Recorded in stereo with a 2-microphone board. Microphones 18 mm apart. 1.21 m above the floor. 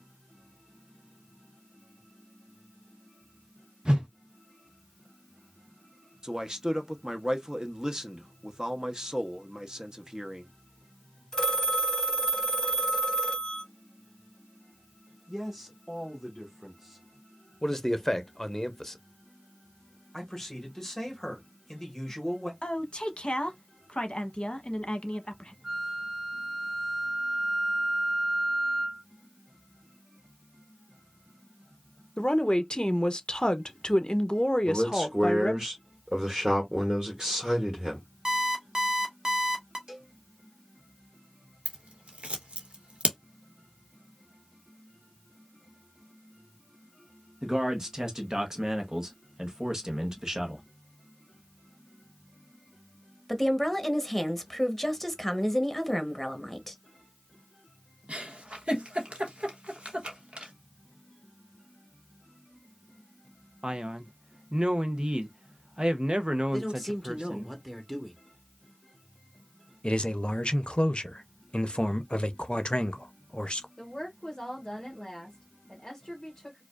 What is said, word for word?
So I stood up with my rifle and listened with all my soul and my sense of hearing. Yes, all the difference. What is the effect on the infant? I proceeded to save her in the usual way. Oh, take care, cried Anthea in an agony of apprehension. The runaway team was tugged to an inglorious the halt by Rev- of the shop windows excited him. The guards tested Doc's manacles and forced him into the shuttle. But the umbrella in his hands proved just as common as any other umbrella might. Ion, no indeed. I have never known such a person. They don't seem to know what they are doing. It is a large enclosure in the form of a quadrangle or square. The work was all done at last, and Esther betook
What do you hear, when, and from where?
3.9 s a whoosh: 60° right (ahead or behind), 0.9 m
6.2 s a man speaking: 40° right (ahead or behind), 0.7 m
11.3 s a phone ringing: 35° left (ahead or behind), 1.7 m
15.3 s a man speaking: 20° right (ahead or behind), 1.1 m
17.6 s a man speaking: 20° left (ahead or behind), 0.7 m
20.1 s a man speaking: 20° left (ahead or behind), 1.5 m
22.6 s a woman speaking: 65° left (ahead or behind), 0.8 m
25.6 s a flute: 20° right (ahead or behind), 1.8 m
32.2 s a woman speaking: 50° left (ahead or behind), 0.6 m
34.7 s a man speaking: 40° right (ahead or behind), 1.3 m
38.2 s an alarm clock: 30° right (ahead or behind), 1.0 m
39.9 s a cowbell: 25° right (ahead or behind), 1.8 m
41.6 s scissors: 85° right, 1.1 m
47.4 s a man speaking: 30° right (ahead or behind), 0.9 m
53.3 s a woman speaking: 10° left (ahead or behind), 0.9 m
58.1 s a giggle: 80° right, 1.0 m
63.6 s a man speaking: 55° right (ahead or behind), 0.5 m
66.5 s a man speaking: 10° right (ahead or behind), 0.9 m
69.8 s a man speaking: 60° left (ahead or behind), 0.5 m
73.8 s a woman speaking: 15° left (ahead or behind), 1.6 m